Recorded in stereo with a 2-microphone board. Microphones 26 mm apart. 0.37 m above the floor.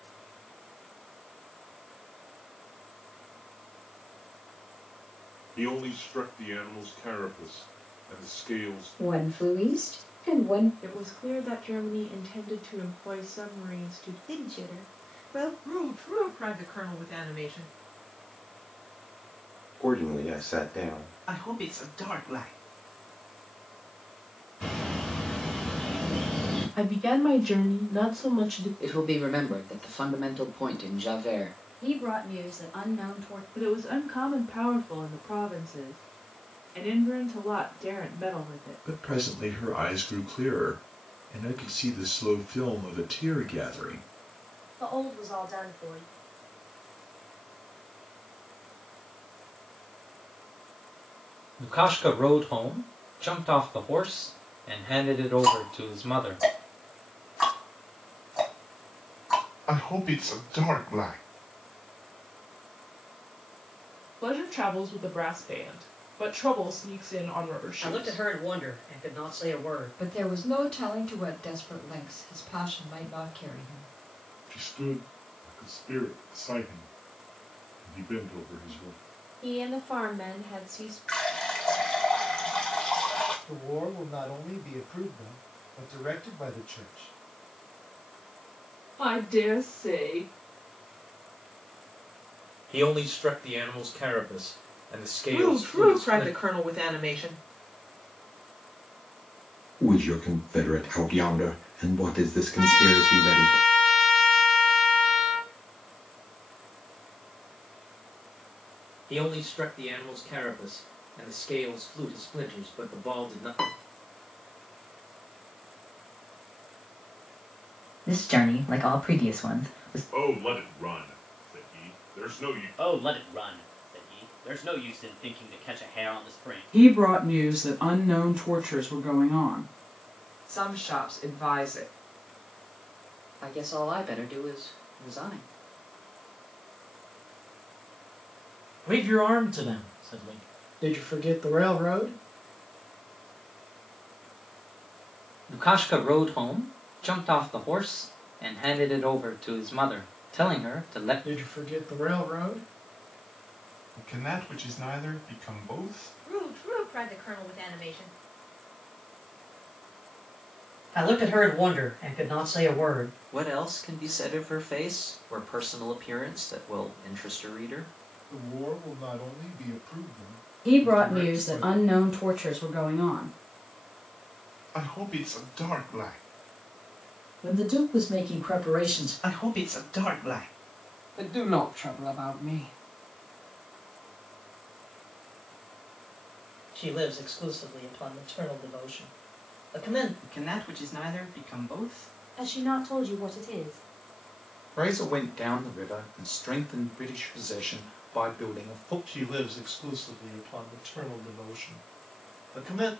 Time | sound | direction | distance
5.6 | a man speaking | 45° left (ahead or behind) | 1.1 m
9.0 | a woman speaking | 45° left (ahead or behind) | 1.2 m
10.8 | a woman speaking | 20° left (ahead or behind) | 0.8 m
14.3 | a woman speaking | 10° left (ahead or behind) | 0.9 m
15.7 | a woman speaking | 25° left (ahead or behind) | 1.4 m
19.8 | a man speaking | 45° left (ahead or behind) | 1.1 m
21.3 | a man speaking | 20° left (ahead or behind) | 1.6 m
24.6 | a bird | 35° left (ahead or behind) | 1.8 m
26.8 | a woman speaking | centre (ahead or behind) | 1.0 m
28.8 | a man speaking | centre (ahead or behind) | 0.9 m
31.8 | a woman speaking | 5° left (ahead or behind) | 1.6 m
33.5 | a woman speaking | centre (ahead or behind) | 1.4 m
38.9 | a man speaking | 5° right (ahead or behind) | 1.3 m
44.8 | a woman speaking | 15° left (ahead or behind) | 1.9 m
51.6 | a man speaking | 10° right (ahead or behind) | 1.1 m
55.4 | ticking | 10° right (ahead or behind) | 1.9 m
59.7 | a man speaking | 35° left (ahead or behind) | 1.4 m
64.2 | a woman speaking | 15° right (ahead or behind) | 1.1 m
67.8 | a man speaking | 20° left (ahead or behind) | 1.7 m
70.0 | a woman speaking | 30° left (ahead or behind) | 2.0 m
74.5 | a man speaking | 15° right (ahead or behind) | 1.6 m
79.4 | a woman speaking | centre (ahead or behind) | 1.4 m
81.1 | a running tap | 35° left (ahead or behind) | 0.7 m
83.5 | a man speaking | 25° left (ahead or behind) | 2.0 m
89.0 | a woman speaking | 30° left (ahead or behind) | 1.2 m
92.7 | a man speaking | 25° right (ahead or behind) | 0.9 m
95.3 | a woman speaking | 20° right (ahead or behind) | 0.8 m
99.8 | a man speaking | 20° left (ahead or behind) | 1.1 m
102.6 | a trumpet | 20° left (ahead or behind) | 1.9 m
109.1 | a man speaking | 10° left (ahead or behind) | 1.0 m
113.6 | a piano | 30° left (ahead or behind) | 0.6 m
118.1 | a man speaking | 45° left (ahead or behind) | 1.3 m
120.1 | a man speaking | 5° left (ahead or behind) | 1.1 m
122.8 | a man speaking | 10° right (ahead or behind) | 0.9 m
126.7 | a woman speaking | 35° right (ahead or behind) | 0.9 m
130.5 | a woman speaking | 35° left (ahead or behind) | 1.4 m
133.4 | a woman speaking | 20° right (ahead or behind) | 1.1 m
138.9 | a man speaking | 30° right (ahead or behind) | 1.0 m
140.8 | a man speaking | 10° left (ahead or behind) | 1.1 m
145.5 | a man speaking | 20° left (ahead or behind) | 0.8 m
151.2 | a man speaking | 30° left (ahead or behind) | 2 m
153.9 | a man speaking | 25° left (ahead or behind) | 2.0 m
156.3 | a woman speaking | 45° left (ahead or behind) | 1.2 m
160.9 | a man speaking | 25° left (ahead or behind) | 2 m
163.3 | a man speaking | 15° right (ahead or behind) | 0.9 m
168.3 | a man speaking | 30° left (ahead or behind) | 1.7 m
170.7 | a woman speaking | 20° right (ahead or behind) | 1.1 m
174.7 | a man speaking | 35° left (ahead or behind) | 1.2 m
177.4 | a man speaking | 20° right (ahead or behind) | 1.3 m
179.2 | a man speaking | 35° left (ahead or behind) | 1.6 m
181.2 | a man speaking | 15° left (ahead or behind) | 1.7 m
186.8 | a man speaking | 35° left (ahead or behind) | 1.4 m
190.2 | a man speaking | 35° left (ahead or behind) | 1.8 m
192.4 | a woman speaking | 5° right (ahead or behind) | 1.0 m
194.8 | a man speaking | 25° left (ahead or behind) | 1.0 m
199.1 | a man speaking | 10° right (ahead or behind) | 1.9 m